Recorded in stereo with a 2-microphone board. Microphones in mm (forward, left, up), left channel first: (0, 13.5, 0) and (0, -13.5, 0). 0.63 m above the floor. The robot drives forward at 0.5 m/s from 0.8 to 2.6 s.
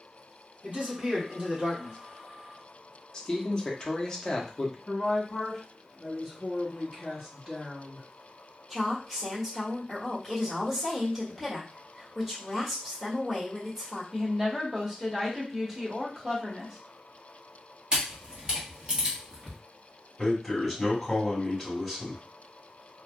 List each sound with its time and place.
0.6 s a man speaking: 40° right (ahead or behind), 1.8 m; by 2.0 s 45° right (ahead or behind), 1.7 m
3.1 s a man speaking: 25° left (ahead or behind), 0.8 m
4.9 s a woman speaking: centre (ahead or behind), 1.9 m
8.7 s a woman speaking: centre (ahead or behind), 1.5 m
14.1 s a woman speaking: 15° right (ahead or behind), 1.2 m
17.9 s a camera shutter: 35° right (ahead or behind), 1.1 m
20.2 s a man speaking: 10° left (ahead or behind), 1.9 m